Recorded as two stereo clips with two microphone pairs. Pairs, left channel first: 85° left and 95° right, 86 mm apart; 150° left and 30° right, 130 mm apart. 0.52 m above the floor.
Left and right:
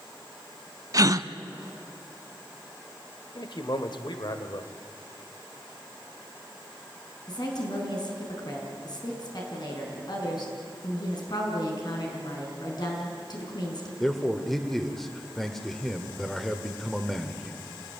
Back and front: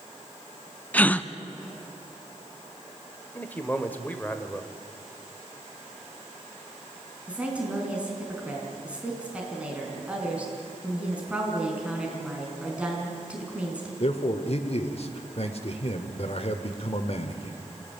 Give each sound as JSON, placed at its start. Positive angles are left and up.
{"t": 0.9, "sound": "a gasp", "azimuth_deg": -130, "distance_m": 0.7}
{"t": 3.4, "sound": "a man speaking", "azimuth_deg": 75, "distance_m": 1.7}
{"t": 7.3, "sound": "a woman speaking", "azimuth_deg": 50, "distance_m": 5.0}
{"t": 14.0, "sound": "a man speaking", "azimuth_deg": 175, "distance_m": 1.3}